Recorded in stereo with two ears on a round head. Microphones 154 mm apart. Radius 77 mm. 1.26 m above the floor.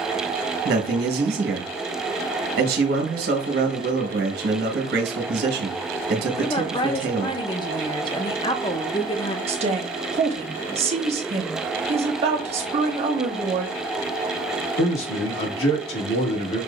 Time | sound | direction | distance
0.7 | a man speaking | 60° right (ahead or behind) | 1.3 m
6.4 | a woman speaking | 25° left (ahead or behind) | 0.6 m
9.5 | a woman speaking | 35° right (ahead or behind) | 1.0 m
14.8 | a man speaking | 80° left | 1.9 m